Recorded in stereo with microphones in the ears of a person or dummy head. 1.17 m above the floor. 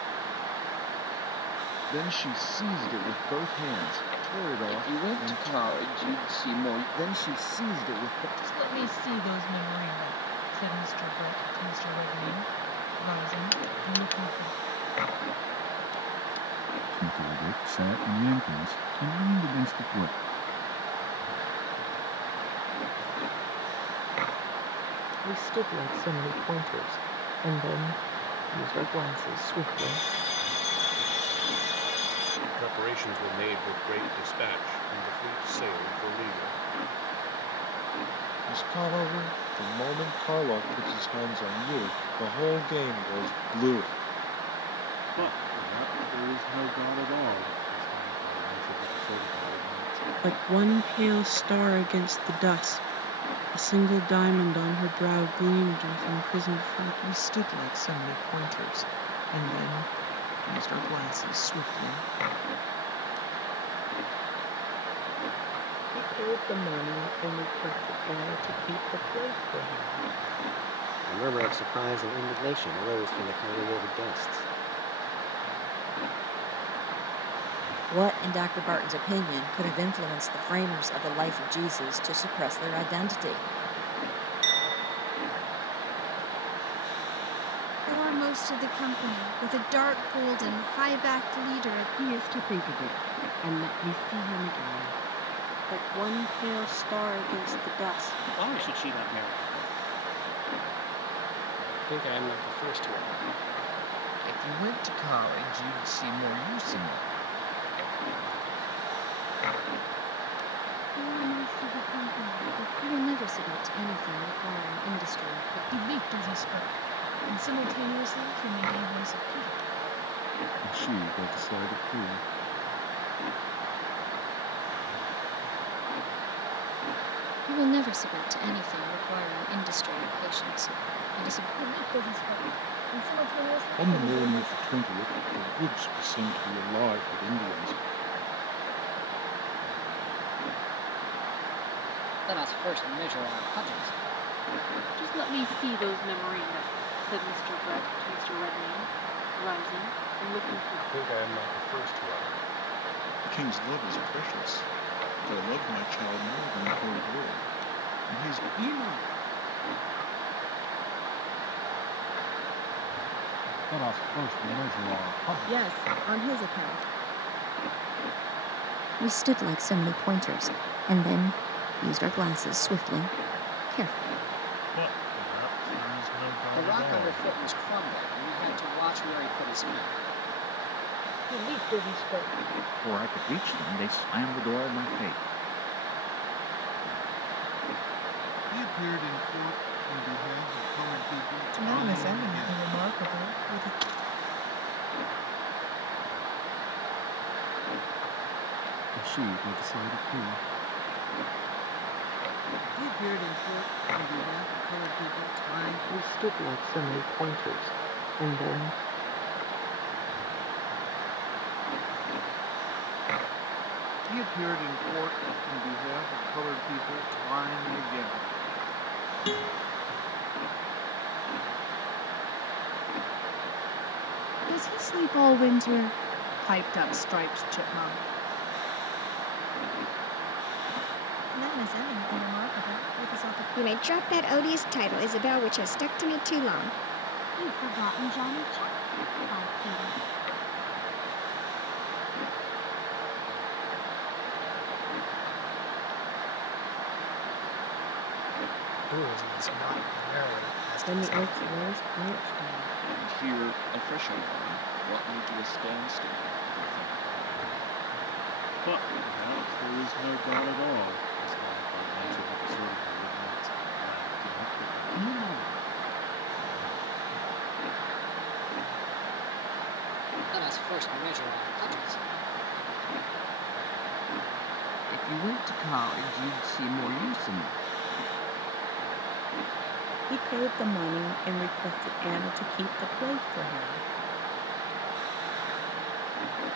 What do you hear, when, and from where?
1.9 s a man speaking: 5° right (ahead or behind)
4.7 s a woman speaking: 20° left (ahead or behind)
7.0 s a man speaking: 10° left (ahead or behind)
8.4 s a woman speaking: 90° left
13.5 s crushing: 15° left (ahead or behind)
16.9 s a man speaking: 60° right (ahead or behind)
25.2 s a woman speaking: 25° right (ahead or behind)
29.8 s a bell: 30° left (ahead or behind)
32.5 s a man speaking: 60° right (ahead or behind)
38.5 s a man speaking: 30° left (ahead or behind)
45.2 s a man speaking: 80° right
50.2 s a woman speaking: 55° right (ahead or behind)
57.0 s a woman speaking: 90° left
65.9 s a woman speaking: 10° left (ahead or behind)
71.1 s a man speaking: 20° right (ahead or behind)
77.9 s a woman speaking: 10° right (ahead or behind)
84.4 s a clink: 35° right (ahead or behind)
87.9 s a woman speaking: 70° right (ahead or behind)
92.0 s a woman speaking: 10° right (ahead or behind)
95.7 s a woman speaking: 15° right (ahead or behind)
98.4 s a man speaking: 30° left (ahead or behind)
101.9 s a man speaking: 35° left (ahead or behind)
104.2 s a woman speaking: 85° right
111.0 s a woman speaking: 55° left (ahead or behind)
112.8 s a woman speaking: 10° left (ahead or behind)
115.7 s a woman speaking: 85° right
120.6 s a man speaking: 60° left (ahead or behind)
127.5 s a woman speaking: 55° right (ahead or behind)
131.6 s a woman speaking: 65° right (ahead or behind)
133.8 s a man speaking: 45° right (ahead or behind)
142.3 s a man speaking: 5° right (ahead or behind)
145.0 s a woman speaking: 5° left (ahead or behind)
150.9 s a man speaking: 15° left (ahead or behind)
153.2 s a man speaking: 55° left (ahead or behind)
158.6 s a man speaking: 50° right (ahead or behind)
163.7 s a man speaking: 15° left (ahead or behind)
165.5 s a woman speaking: 30° right (ahead or behind)
169.0 s a woman speaking: 10° right (ahead or behind)
174.8 s a man speaking: 80° left
176.6 s a man speaking: 65° left (ahead or behind)
181.3 s a woman speaking: 5° right (ahead or behind)
182.8 s a man speaking: 10° left (ahead or behind)
188.5 s a man speaking: 60° left (ahead or behind)
191.6 s a woman speaking: 55° right (ahead or behind)
193.8 s a dropped coin: 35° right (ahead or behind)
198.9 s a man speaking: 70° right (ahead or behind)
202.8 s a man speaking: 55° left (ahead or behind)
205.9 s a woman speaking: centre (ahead or behind)
214.1 s a man speaking: 15° right (ahead or behind)
219.3 s a guitar: 25° left (ahead or behind)
224.5 s a woman speaking: 55° left (ahead or behind)
231.3 s a woman speaking: 60° right (ahead or behind)
233.6 s a woman speaking: 40° left (ahead or behind)
237.4 s a woman speaking: 25° left (ahead or behind)
248.9 s a man speaking: 60° left (ahead or behind)
250.9 s a woman speaking: 15° right (ahead or behind)
253.0 s a man speaking: 55° right (ahead or behind)
258.6 s a man speaking: 85° left
264.9 s a man speaking: 20° left (ahead or behind)
270.3 s a man speaking: 50° right (ahead or behind)
274.9 s a woman speaking: 10° left (ahead or behind)
280.1 s a woman speaking: 15° right (ahead or behind)